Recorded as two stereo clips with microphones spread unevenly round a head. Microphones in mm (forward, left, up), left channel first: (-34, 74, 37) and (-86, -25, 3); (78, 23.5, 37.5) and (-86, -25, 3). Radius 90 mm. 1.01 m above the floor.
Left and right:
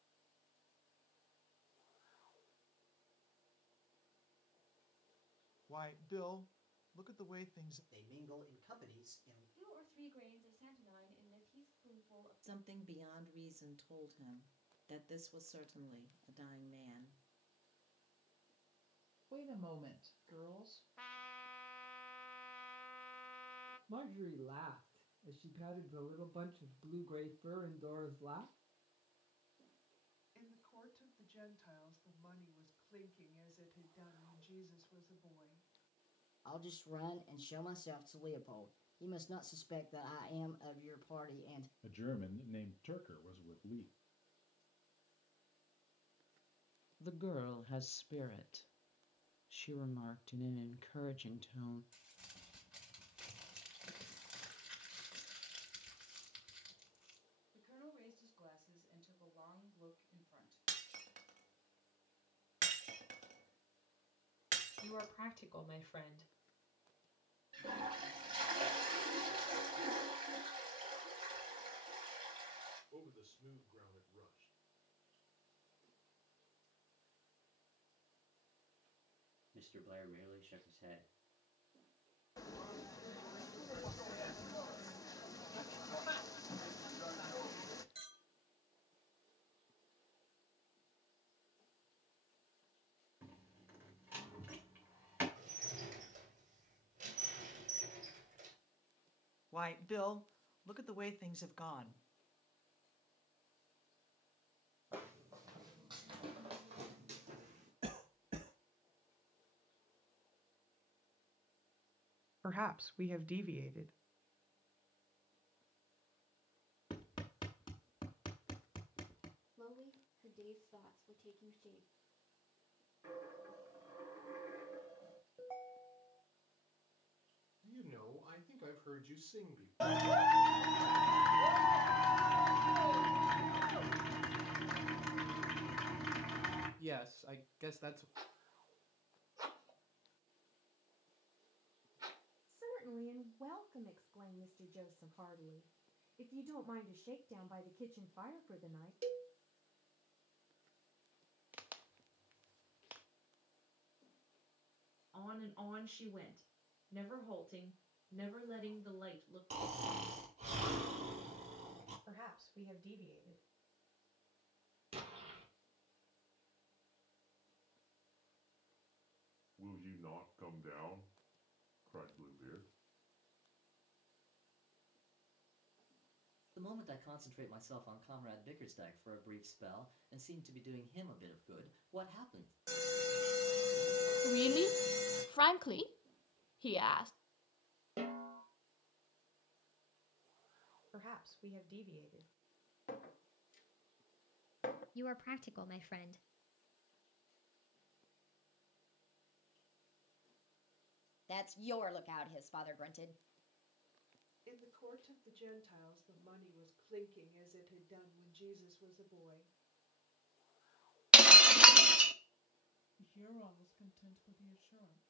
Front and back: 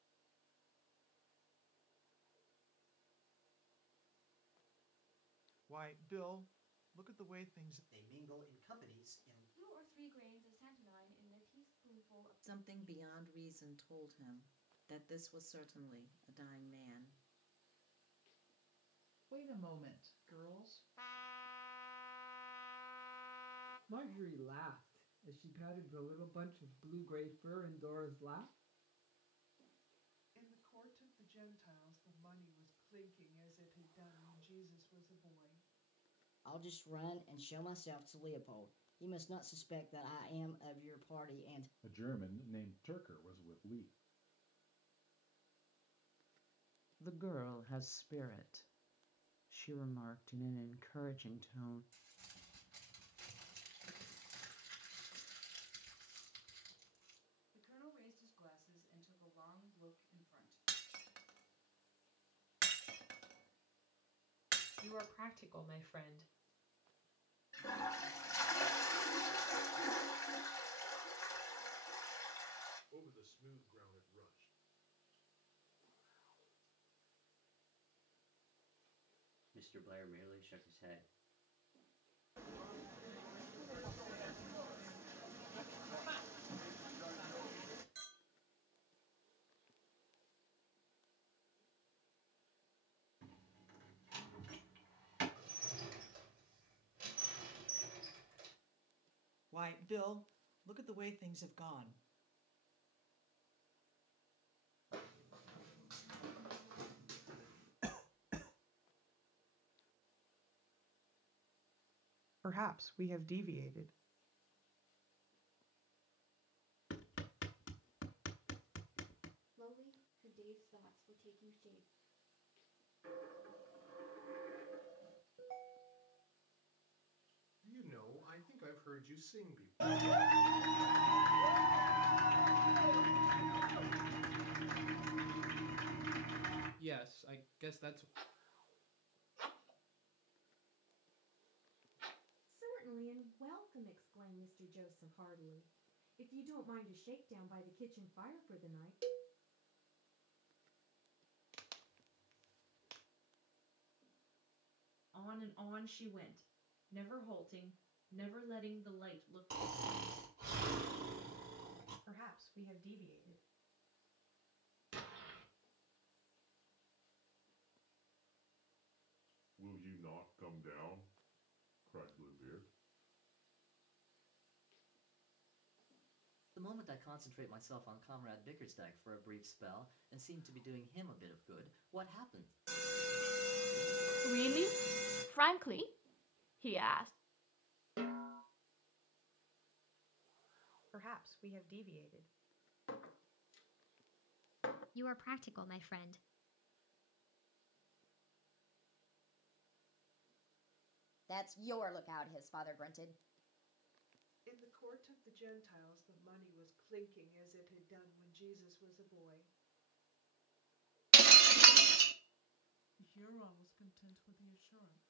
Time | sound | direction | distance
5.7 | a man speaking | 120° left | 0.7 m
7.9 | a man speaking | 165° right | 4.5 m
9.6 | a woman speaking | 145° right | 4 m
12.4 | a woman speaking | 130° right | 1.4 m
19.3 | a woman speaking | 160° right | 1.4 m
21.0 | a trumpet | 40° left | 0.5 m
23.9 | a man speaking | 140° right | 1.1 m
30.4 | a woman speaking | 145° left | 4 m
36.5 | a man speaking | 40° left | 0.6 m
41.8 | a man speaking | 90° left | 0.7 m
47.0 | a woman speaking | 95° left | 0.7 m
51.9 | crumpling | 160° left | 4 m
57.5 | a woman speaking | 160° right | 4 m
60.7 | breaking glass | 125° right | 1.5 m
64.8 | a woman speaking | 115° left | 2.0 m
67.5 | a toilet flushing | 60° right | 1.1 m
72.9 | a man speaking | 140° right | 4 m
79.5 | a man speaking | 125° right | 1.8 m
82.4 | frying | 115° left | 0.8 m
88.0 | a clink | 160° right | 3 m
93.2 | a door slam | 170° left | 3 m
95.3 | dishes clattering | 120° right | 2.5 m
99.5 | a man speaking | 145° left | 1.4 m
104.9 | footsteps | 165° left | 3 m
107.8 | a cough | 90° right | 1.5 m
112.4 | a woman speaking | 135° right | 0.6 m
116.9 | hammering | straight ahead | 0.9 m
119.6 | a woman speaking | 165° left | 3 m
123.0 | a dropped coin | straight behind | 4 m
125.4 | a ringtone | 165° left | 2.5 m
127.6 | a man speaking | 150° right | 3.5 m
129.8 | a clap | 155° left | 4 m
136.8 | a man speaking | straight behind | 1.1 m
138.2 | a zipper | straight behind | 2 m
142.5 | a woman speaking | 175° left | 1.6 m
149.0 | a cowbell | 105° right | 0.5 m
151.5 | a crack | 170° left | 1.0 m
155.1 | a woman speaking | 170° left | 3.5 m
159.5 | snoring | 130° right | 2.5 m
162.1 | a woman speaking | 175° right | 5 m
164.9 | an explosion | 150° right | 2.5 m
169.6 | a man speaking | straight behind | 1.8 m
176.6 | a man speaking | 120° right | 1.7 m
182.7 | an alarm | 175° right | 4.5 m
184.2 | a woman speaking | 105° left | 0.6 m
188.0 | a snare drum | 145° right | 1.8 m
190.9 | a woman speaking | 90° right | 1.4 m
192.9 | a clink | 35° left | 0.6 m
194.9 | a woman speaking | 35° left | 0.5 m
201.3 | a woman speaking | 90° left | 0.8 m
204.5 | a woman speaking | 155° right | 2.5 m
211.1 | breaking glass | 160° left | 1.2 m
213.0 | a woman speaking | 15° left | 1.2 m